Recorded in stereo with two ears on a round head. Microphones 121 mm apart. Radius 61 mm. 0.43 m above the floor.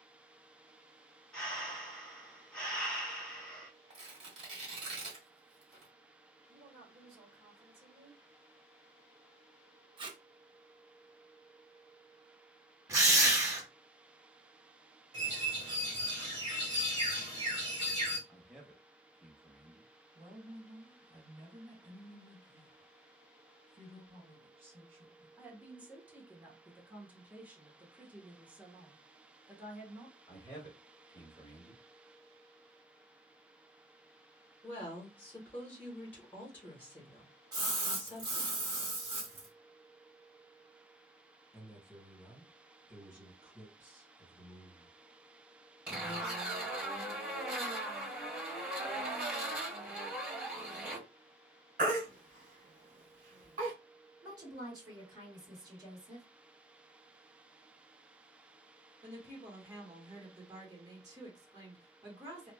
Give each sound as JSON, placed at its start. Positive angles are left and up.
{"t": 1.3, "sound": "breathing", "side_deg": 5, "distance_m": 1.4}
{"t": 3.9, "sound": "tearing paper", "side_deg": -45, "distance_m": 1.9}
{"t": 6.5, "sound": "a woman speaking", "side_deg": -35, "distance_m": 2.0}
{"t": 10.0, "sound": "tape being pulled", "side_deg": -35, "distance_m": 0.5}
{"t": 12.9, "sound": "a drill", "side_deg": -25, "distance_m": 1.1}
{"t": 15.1, "sound": "a bird", "side_deg": -45, "distance_m": 2.0}
{"t": 18.3, "sound": "a man speaking", "side_deg": 0, "distance_m": 0.8}
{"t": 20.1, "sound": "a woman speaking", "side_deg": -45, "distance_m": 1.8}
{"t": 25.4, "sound": "a woman speaking", "side_deg": -15, "distance_m": 0.9}
{"t": 30.3, "sound": "a man speaking", "side_deg": 20, "distance_m": 1.3}
{"t": 34.6, "sound": "a woman speaking", "side_deg": 10, "distance_m": 1.2}
{"t": 37.5, "sound": "a splash", "side_deg": -30, "distance_m": 1.4}
{"t": 41.5, "sound": "a man speaking", "side_deg": -10, "distance_m": 2.0}
{"t": 45.9, "sound": "a zipper", "side_deg": -10, "distance_m": 1.9}
{"t": 51.8, "sound": "a baby crying", "side_deg": -65, "distance_m": 1.2}
{"t": 54.2, "sound": "a woman speaking", "side_deg": -30, "distance_m": 1.6}
{"t": 59.0, "sound": "a woman speaking", "side_deg": -30, "distance_m": 1.4}